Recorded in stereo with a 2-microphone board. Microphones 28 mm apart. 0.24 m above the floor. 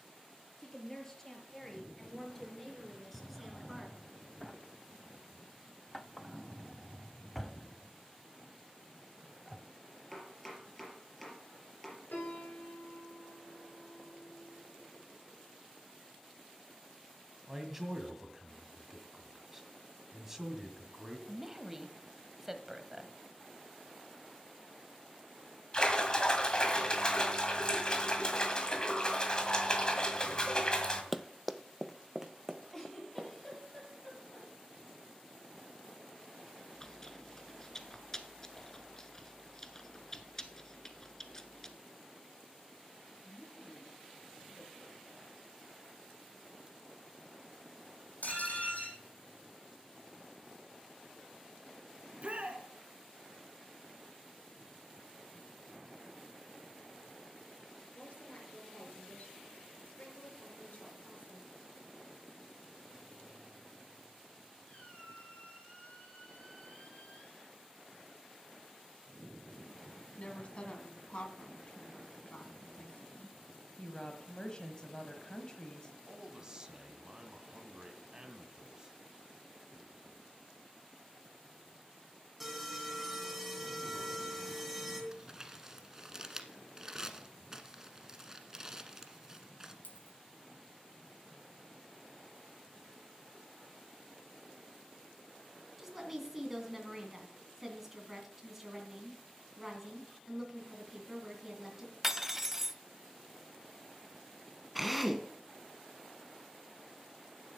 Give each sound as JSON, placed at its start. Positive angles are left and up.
{"t": 0.6, "sound": "a woman speaking", "side_deg": 20, "distance_m": 4.0}
{"t": 3.1, "sound": "a drawer", "side_deg": 5, "distance_m": 0.6}
{"t": 10.1, "sound": "chopping", "side_deg": 10, "distance_m": 4.5}
{"t": 12.1, "sound": "a piano", "side_deg": 80, "distance_m": 5.5}
{"t": 17.5, "sound": "a man speaking", "side_deg": -15, "distance_m": 2.0}
{"t": 21.3, "sound": "a woman speaking", "side_deg": -15, "distance_m": 0.9}
{"t": 25.7, "sound": "a splash", "side_deg": 30, "distance_m": 1.7}
{"t": 31.1, "sound": "running footsteps", "side_deg": 0, "distance_m": 0.5}
{"t": 32.7, "sound": "a giggle", "side_deg": 15, "distance_m": 6.5}
{"t": 36.8, "sound": "chewing", "side_deg": 20, "distance_m": 1.0}
{"t": 43.2, "sound": "a woman speaking", "side_deg": 30, "distance_m": 3.5}
{"t": 48.2, "sound": "dishes clattering", "side_deg": 70, "distance_m": 7.0}
{"t": 52.0, "sound": "a shout", "side_deg": -50, "distance_m": 2.5}
{"t": 57.9, "sound": "a woman speaking", "side_deg": 70, "distance_m": 4.5}
{"t": 64.7, "sound": "a squeak", "side_deg": 50, "distance_m": 4.5}
{"t": 70.2, "sound": "a woman speaking", "side_deg": 45, "distance_m": 1.8}
{"t": 73.8, "sound": "a woman speaking", "side_deg": 30, "distance_m": 1.3}
{"t": 76.1, "sound": "a man speaking", "side_deg": -30, "distance_m": 1.5}
{"t": 82.4, "sound": "an alarm", "side_deg": -5, "distance_m": 3.0}
{"t": 85.1, "sound": "crumpling", "side_deg": -20, "distance_m": 1.1}
{"t": 89.8, "sound": "a dropped coin", "side_deg": 75, "distance_m": 4.0}
{"t": 95.8, "sound": "a woman speaking", "side_deg": -10, "distance_m": 2.5}
{"t": 102.0, "sound": "cutlery clinking", "side_deg": -15, "distance_m": 0.5}
{"t": 104.8, "sound": "a drill", "side_deg": -5, "distance_m": 1.0}